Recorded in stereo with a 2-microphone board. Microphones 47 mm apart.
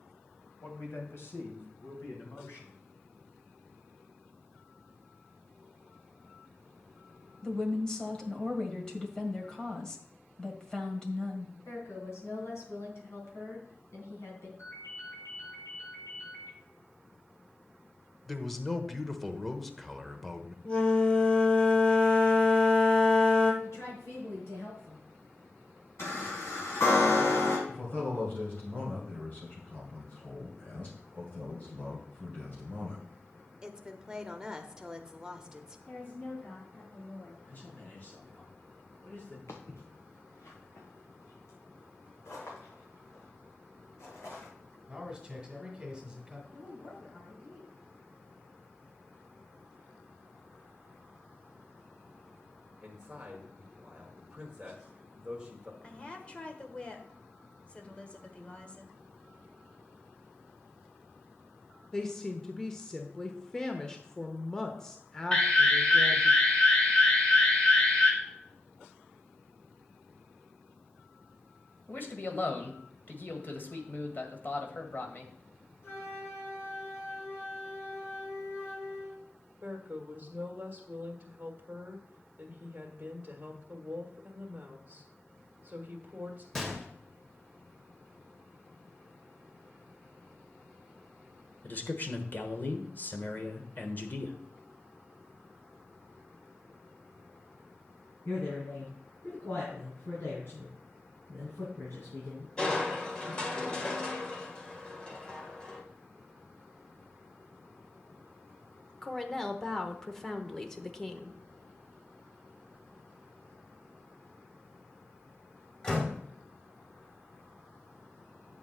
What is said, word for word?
what we then perceive will be an emotion. The women sought an orator to defend their cause, but found none. Heracles was no less willing to help her than he had been. There was no beautiful rose color about me. He tried feebly to help them. If Othello loves Desdemona, there is such a complex whole as Othello's love for Desdemona. It's been played on us till it's lost its... There is no God but the Lord. I shall manage somehow. What is the... Ours checks every case as a cut. Oh, brother, I agree. Inside, meanwhile, the princess, though she felt... I have tried the whip, said Elizabeth Eliza. They seemed to be simply famished for months after they graduated. I wish to be alone, to yield to the sweet mood that the thought of her brought me. Ferko was no less willing to help her than he had been to help the wolf and the mouse. So he poured... A description of Galilee, Samaria, and Judea. Here they remained pretty quietly for a day or two. Then footbridges began. Coronel bowed profoundly to the king.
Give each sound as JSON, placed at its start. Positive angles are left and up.
{"t": 0.6, "sound": "a man speaking", "side_deg": 50, "distance_m": 2.0}
{"t": 7.4, "sound": "a woman speaking", "side_deg": 20, "distance_m": 1.8}
{"t": 11.7, "sound": "a woman speaking", "side_deg": 75, "distance_m": 3.0}
{"t": 14.6, "sound": "a ringtone", "side_deg": 80, "distance_m": 4.5}
{"t": 18.3, "sound": "a man speaking", "side_deg": 5, "distance_m": 1.0}
{"t": 20.6, "sound": "a flute", "side_deg": 25, "distance_m": 1.4}
{"t": 23.6, "sound": "a woman speaking", "side_deg": 65, "distance_m": 5.0}
{"t": 26.0, "sound": "a chime", "side_deg": 70, "distance_m": 3.5}
{"t": 27.7, "sound": "a man speaking", "side_deg": 40, "distance_m": 2.0}
{"t": 33.6, "sound": "a woman speaking", "side_deg": -15, "distance_m": 1.0}
{"t": 35.9, "sound": "a woman speaking", "side_deg": 45, "distance_m": 3.5}
{"t": 37.5, "sound": "a man speaking", "side_deg": 45, "distance_m": 4.0}
{"t": 39.5, "sound": "footsteps", "side_deg": 75, "distance_m": 2.0}
{"t": 44.9, "sound": "a man speaking", "side_deg": -15, "distance_m": 1.7}
{"t": 46.5, "sound": "a woman speaking", "side_deg": 65, "distance_m": 3.5}
{"t": 52.8, "sound": "a man speaking", "side_deg": -15, "distance_m": 1.5}
{"t": 55.8, "sound": "a woman speaking", "side_deg": 25, "distance_m": 1.3}
{"t": 61.9, "sound": "a woman speaking", "side_deg": 15, "distance_m": 1.0}
{"t": 65.3, "sound": "an alarm", "side_deg": 25, "distance_m": 3.0}
{"t": 71.9, "sound": "a man speaking", "side_deg": 45, "distance_m": 1.6}
{"t": 75.8, "sound": "a flute", "side_deg": 60, "distance_m": 3.5}
{"t": 79.6, "sound": "a woman speaking", "side_deg": -35, "distance_m": 1.8}
{"t": 86.5, "sound": "a gunshot", "side_deg": 5, "distance_m": 1.9}
{"t": 91.6, "sound": "a man speaking", "side_deg": 40, "distance_m": 1.2}
{"t": 98.2, "sound": "a man speaking", "side_deg": 60, "distance_m": 3.5}
{"t": 102.6, "sound": "crushing", "side_deg": 20, "distance_m": 1.7}
{"t": 109.0, "sound": "a woman speaking", "side_deg": 10, "distance_m": 0.9}
{"t": 115.8, "sound": "a door slam", "side_deg": 20, "distance_m": 1.8}